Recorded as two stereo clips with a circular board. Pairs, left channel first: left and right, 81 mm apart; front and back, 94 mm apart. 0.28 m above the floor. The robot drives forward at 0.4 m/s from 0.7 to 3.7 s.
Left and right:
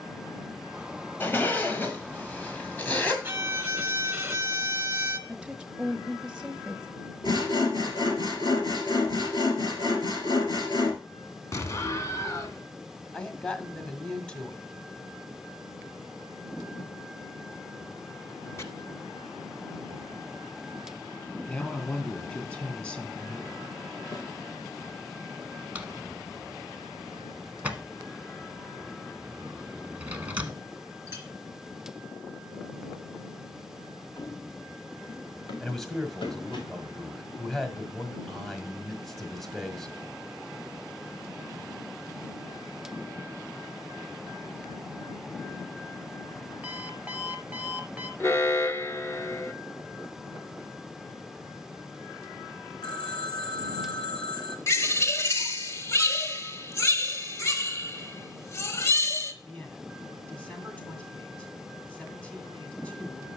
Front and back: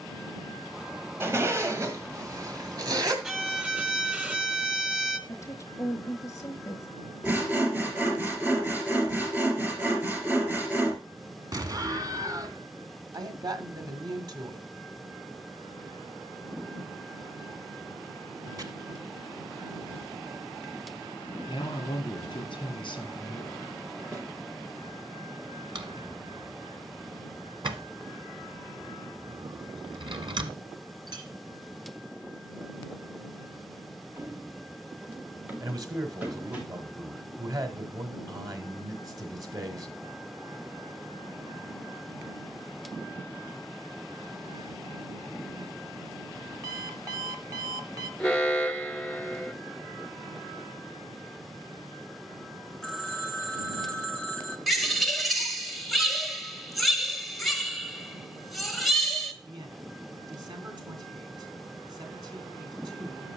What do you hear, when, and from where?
1.2 s a zipper: 135° left, 1.7 m; by 3.1 s 155° left, 2 m
3.2 s a violin: 110° right, 1.1 m; by 5.2 s 125° right, 1.1 m
5.3 s a woman speaking: straight ahead, 1.2 m
7.2 s sawing: 110° left, 3 m
11.5 s an explosion: 135° left, 1.2 m
13.1 s a woman speaking: 165° left, 1.3 m
18.6 s chopping: 140° left, 1.0 m
21.5 s a man speaking: 25° left, 2.5 m
24.1 s a snare drum: 130° left, 3.5 m
25.8 s a drawer: 160° right, 1.0 m
31.1 s a clink: 150° right, 3 m
34.2 s running footsteps: 120° left, 2.0 m; by 36.6 s 105° left, 4 m
35.6 s a man speaking: 175° left, 1.6 m
46.6 s an alarm clock: 155° right, 0.9 m
48.2 s an alarm: 70° left, 0.8 m
52.8 s a phone ringing: 85° left, 1.9 m
54.7 s a bird: 90° left, 1.1 m
59.4 s a man speaking: 160° left, 2 m